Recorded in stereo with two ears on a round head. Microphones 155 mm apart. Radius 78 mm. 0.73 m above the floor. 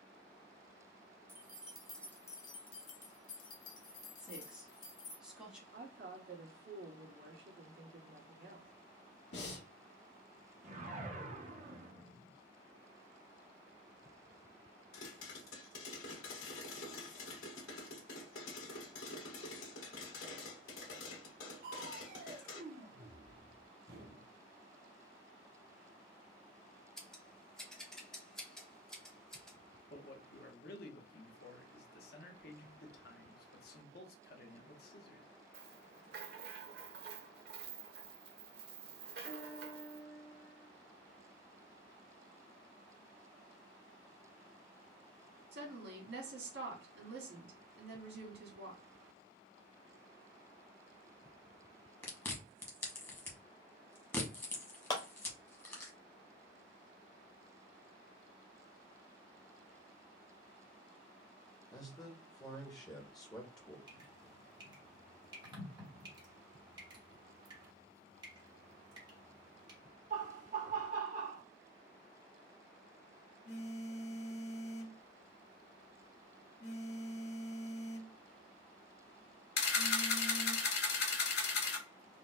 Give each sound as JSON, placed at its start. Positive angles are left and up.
{"t": 1.3, "sound": "keys jangling", "side_deg": -15, "distance_m": 0.8}
{"t": 4.2, "sound": "a woman speaking", "side_deg": -5, "distance_m": 1.3}
{"t": 5.7, "sound": "a woman speaking", "side_deg": -60, "distance_m": 1.7}
{"t": 9.3, "sound": "breathing", "side_deg": 70, "distance_m": 1.3}
{"t": 10.6, "sound": "a whoosh", "side_deg": -45, "distance_m": 0.7}
{"t": 14.9, "sound": "a pop", "side_deg": 90, "distance_m": 1.5}
{"t": 21.6, "sound": "crushing", "side_deg": -55, "distance_m": 2.0}
{"t": 27.0, "sound": "scissors", "side_deg": 0, "distance_m": 0.8}
{"t": 29.9, "sound": "a man speaking", "side_deg": 60, "distance_m": 0.9}
{"t": 35.5, "sound": "a rattle", "side_deg": -60, "distance_m": 0.7}
{"t": 39.2, "sound": "a piano", "side_deg": 15, "distance_m": 1.0}
{"t": 45.5, "sound": "a woman speaking", "side_deg": -70, "distance_m": 1.7}
{"t": 52.0, "sound": "chewing", "side_deg": 15, "distance_m": 0.8}
{"t": 54.9, "sound": "a clap", "side_deg": 25, "distance_m": 0.7}
{"t": 61.7, "sound": "a man speaking", "side_deg": 20, "distance_m": 0.8}
{"t": 63.9, "sound": "dripping", "side_deg": -25, "distance_m": 1.3}
{"t": 70.1, "sound": "laughter", "side_deg": -50, "distance_m": 1.3}
{"t": 73.5, "sound": "a phone buzzing", "side_deg": 65, "distance_m": 1.0}
{"t": 79.6, "sound": "a camera shutter", "side_deg": 65, "distance_m": 2.0}